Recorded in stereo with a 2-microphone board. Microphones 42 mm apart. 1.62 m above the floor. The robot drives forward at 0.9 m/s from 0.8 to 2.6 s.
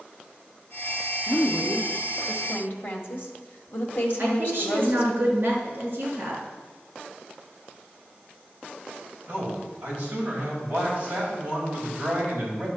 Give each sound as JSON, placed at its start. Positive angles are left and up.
{"t": 1.3, "sound": "a woman speaking", "side_deg": 80, "distance_m": 1.1}
{"t": 4.2, "sound": "a woman speaking", "side_deg": -55, "distance_m": 3.5}
{"t": 9.3, "sound": "a man speaking", "side_deg": -35, "distance_m": 4.5}